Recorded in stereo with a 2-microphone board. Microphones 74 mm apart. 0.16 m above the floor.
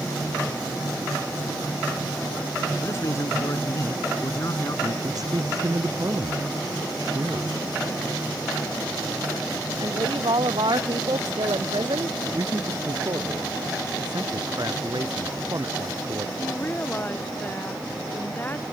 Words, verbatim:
This reason towards me was not how people speak in the diploma. Really. To leave all of our people still in prison? We can just control them. Essential craft racing function for. You realize that in that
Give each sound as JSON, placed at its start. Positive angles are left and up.
{"t": 2.8, "sound": "a man speaking", "side_deg": 40}
{"t": 5.0, "sound": "a man speaking", "side_deg": -50}
{"t": 9.8, "sound": "a woman speaking", "side_deg": -80}
{"t": 12.3, "sound": "a man speaking", "side_deg": -60}
{"t": 16.4, "sound": "a woman speaking", "side_deg": 25}